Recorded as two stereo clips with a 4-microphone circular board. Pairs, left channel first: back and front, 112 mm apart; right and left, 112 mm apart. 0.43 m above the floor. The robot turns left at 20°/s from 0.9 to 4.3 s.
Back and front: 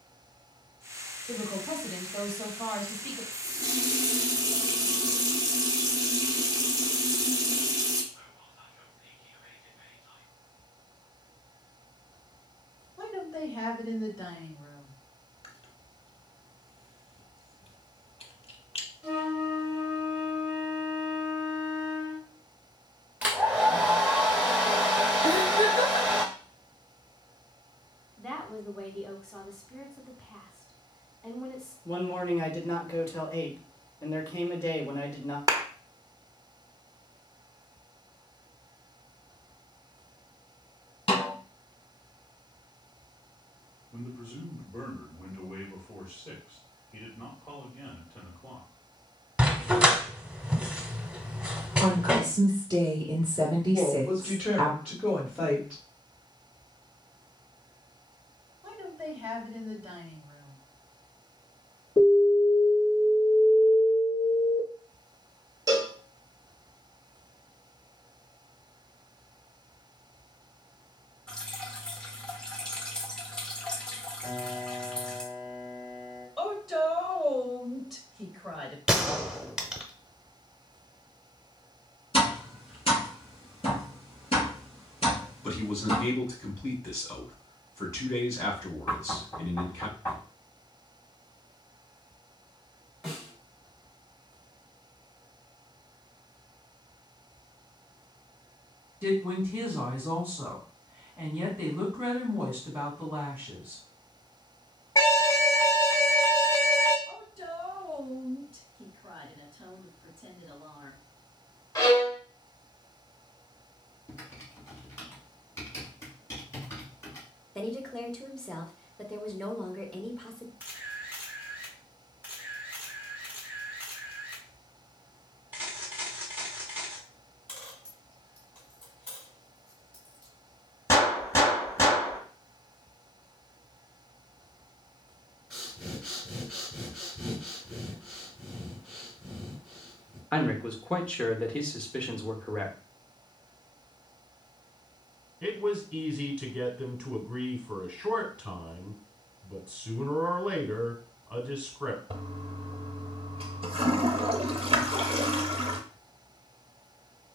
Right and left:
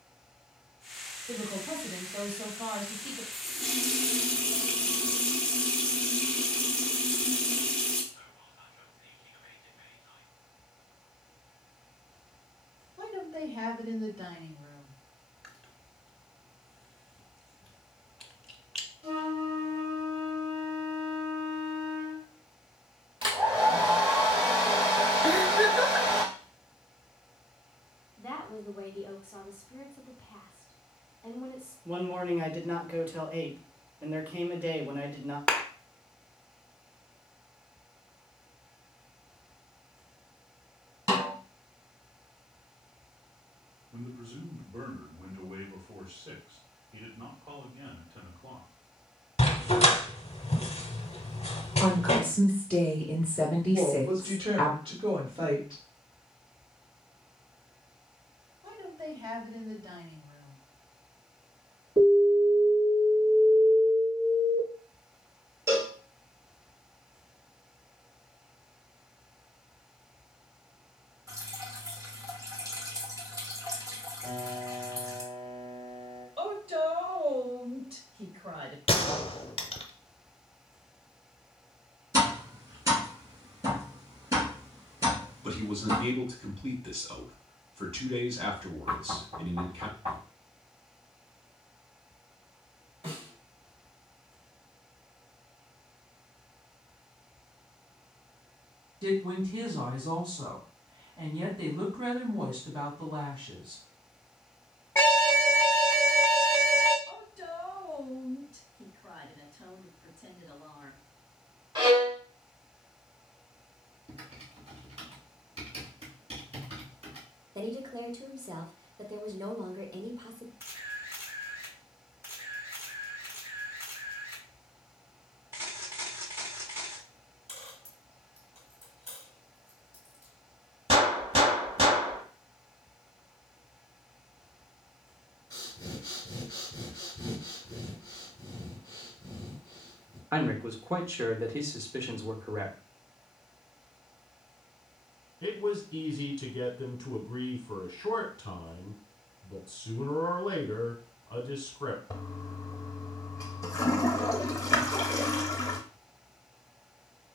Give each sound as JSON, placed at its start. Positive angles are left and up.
{"t": 1.3, "sound": "a woman speaking", "azimuth_deg": 150, "distance_m": 1.8}
{"t": 3.3, "sound": "a running tap", "azimuth_deg": 5, "distance_m": 0.6}
{"t": 8.1, "sound": "whispering", "azimuth_deg": 115, "distance_m": 2.0}
{"t": 13.0, "sound": "a woman speaking", "azimuth_deg": 125, "distance_m": 1.6}
{"t": 15.4, "sound": "chewing", "azimuth_deg": -175, "distance_m": 0.7}
{"t": 19.0, "sound": "a flute", "azimuth_deg": 80, "distance_m": 1.2}
{"t": 23.2, "sound": "a hair dryer", "azimuth_deg": 70, "distance_m": 1.0}
{"t": 25.2, "sound": "a giggle", "azimuth_deg": 170, "distance_m": 1.0}
{"t": 28.2, "sound": "a woman speaking", "azimuth_deg": -105, "distance_m": 1.0}
{"t": 31.9, "sound": "a man speaking", "azimuth_deg": 150, "distance_m": 1.0}
{"t": 35.5, "sound": "a clap", "azimuth_deg": -20, "distance_m": 0.6}
{"t": 41.1, "sound": "a snare drum", "azimuth_deg": 145, "distance_m": 1.9}
{"t": 43.9, "sound": "a man speaking", "azimuth_deg": 115, "distance_m": 1.4}
{"t": 49.4, "sound": "a dog barking", "azimuth_deg": -80, "distance_m": 0.6}
{"t": 51.8, "sound": "a woman speaking", "azimuth_deg": -5, "distance_m": 1.5}
{"t": 53.7, "sound": "a woman speaking", "azimuth_deg": 95, "distance_m": 1.6}
{"t": 58.6, "sound": "a woman speaking", "azimuth_deg": 70, "distance_m": 1.6}
{"t": 62.0, "sound": "an alarm", "azimuth_deg": 140, "distance_m": 3.0}
{"t": 65.7, "sound": "a cowbell", "azimuth_deg": 40, "distance_m": 0.8}
{"t": 71.3, "sound": "dripping", "azimuth_deg": 105, "distance_m": 0.9}
{"t": 74.2, "sound": "a piano", "azimuth_deg": 105, "distance_m": 1.7}
{"t": 76.4, "sound": "a woman speaking", "azimuth_deg": 90, "distance_m": 1.6}
{"t": 78.9, "sound": "a gunshot", "azimuth_deg": -85, "distance_m": 0.6}
{"t": 82.1, "sound": "tapping", "azimuth_deg": 145, "distance_m": 3.0}
{"t": 85.4, "sound": "a man speaking", "azimuth_deg": 120, "distance_m": 2.5}
{"t": 88.9, "sound": "knocking", "azimuth_deg": 110, "distance_m": 1.8}
{"t": 93.0, "sound": "a snare drum", "azimuth_deg": 90, "distance_m": 1.8}
{"t": 99.0, "sound": "a woman speaking", "azimuth_deg": 70, "distance_m": 1.7}
{"t": 105.0, "sound": "an alarm", "azimuth_deg": -145, "distance_m": 0.9}
{"t": 107.1, "sound": "a woman speaking", "azimuth_deg": 10, "distance_m": 1.3}
{"t": 111.8, "sound": "a violin", "azimuth_deg": 125, "distance_m": 1.0}
{"t": 114.1, "sound": "typing on a keyboard", "azimuth_deg": 115, "distance_m": 1.8}
{"t": 117.5, "sound": "a woman speaking", "azimuth_deg": 100, "distance_m": 1.0}
{"t": 120.6, "sound": "a camera shutter", "azimuth_deg": 55, "distance_m": 0.9}
{"t": 127.5, "sound": "a dropped coin", "azimuth_deg": 100, "distance_m": 1.6}
{"t": 130.9, "sound": "a gunshot", "azimuth_deg": 115, "distance_m": 1.3}
{"t": 135.5, "sound": "breathing", "azimuth_deg": -90, "distance_m": 1.2}
{"t": 140.3, "sound": "a man speaking", "azimuth_deg": 115, "distance_m": 0.8}
{"t": 145.4, "sound": "a man speaking", "azimuth_deg": -75, "distance_m": 1.1}
{"t": 152.1, "sound": "a toilet flushing", "azimuth_deg": -30, "distance_m": 0.6}